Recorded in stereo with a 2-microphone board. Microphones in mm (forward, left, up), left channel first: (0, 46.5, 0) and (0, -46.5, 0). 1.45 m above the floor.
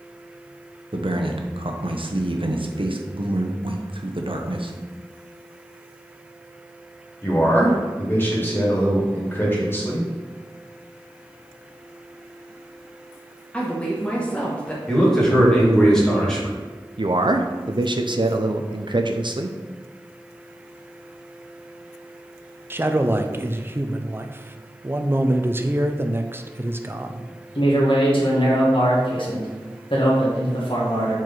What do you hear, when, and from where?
0.9 s a man speaking: 70° right (ahead or behind), 1.0 m
7.2 s a man speaking: 25° left (ahead or behind), 2.5 m
13.5 s a woman speaking: 15° left (ahead or behind), 1.1 m
14.9 s a man speaking: 5° left (ahead or behind), 2.5 m
17.0 s a man speaking: 55° right (ahead or behind), 0.5 m
22.7 s a man speaking: 25° right (ahead or behind), 0.6 m
27.6 s a man speaking: 65° left (ahead or behind), 1.8 m